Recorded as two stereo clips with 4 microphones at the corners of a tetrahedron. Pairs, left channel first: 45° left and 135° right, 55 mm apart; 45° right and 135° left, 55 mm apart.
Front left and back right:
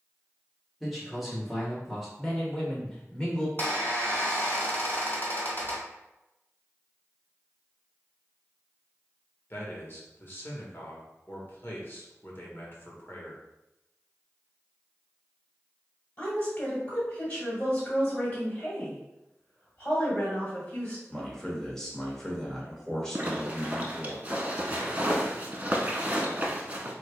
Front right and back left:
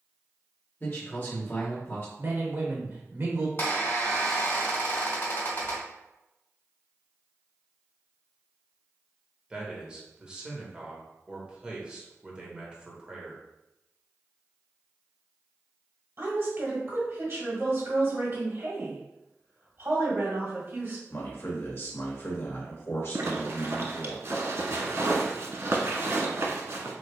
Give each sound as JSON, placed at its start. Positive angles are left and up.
{"t": 0.8, "sound": "a man speaking", "azimuth_deg": -50, "distance_m": 1.1}
{"t": 2.2, "sound": "a man speaking", "azimuth_deg": 120, "distance_m": 1.2}
{"t": 3.6, "sound": "a squeak", "azimuth_deg": -5, "distance_m": 1.7}
{"t": 9.5, "sound": "a man speaking", "azimuth_deg": 70, "distance_m": 1.1}
{"t": 16.2, "sound": "a woman speaking", "azimuth_deg": 100, "distance_m": 1.7}
{"t": 21.1, "sound": "a man speaking", "azimuth_deg": -35, "distance_m": 1.2}
{"t": 23.1, "sound": "a zipper", "azimuth_deg": 165, "distance_m": 0.7}